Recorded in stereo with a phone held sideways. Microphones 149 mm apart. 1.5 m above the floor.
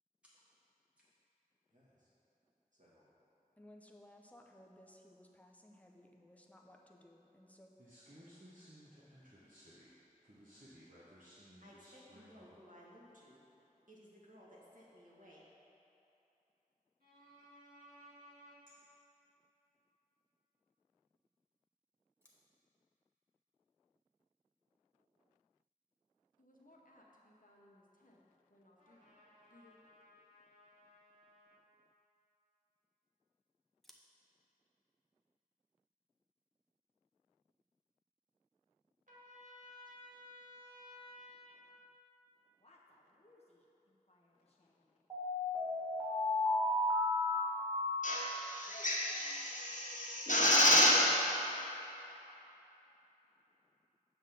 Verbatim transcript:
Yes, said Owen. And when Sir Lancelot heard this, he was passing heavy and wist not what to do, and so they scarcely seemed to enter the city, for the city rather seemed I expect you know who I allude to. It is the girl that sent me away. He was more apt to be found in his tent than off duty.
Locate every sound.
0.2 s a splash: 10° right (ahead or behind), 1.3 m
1.7 s a man speaking: 60° right (ahead or behind), 2 m
3.6 s a woman speaking: 10° left (ahead or behind), 0.6 m
7.8 s a man speaking: 65° right (ahead or behind), 1.0 m
11.6 s a woman speaking: 65° right (ahead or behind), 1.4 m
17.0 s a violin: 85° right, 2 m
18.7 s a clink: 65° right (ahead or behind), 2.5 m
22.2 s scissors: 15° right (ahead or behind), 1.0 m
26.4 s a woman speaking: 65° left (ahead or behind), 0.9 m
28.8 s a trumpet: 50° right (ahead or behind), 2.0 m
33.8 s scissors: centre (ahead or behind), 0.6 m
39.1 s a trumpet: 60° right (ahead or behind), 1.3 m
42.6 s a woman speaking: 45° left (ahead or behind), 0.8 m
45.1 s an alarm: 30° right (ahead or behind), 2 m
48.0 s a drill: 60° left (ahead or behind), 1.1 m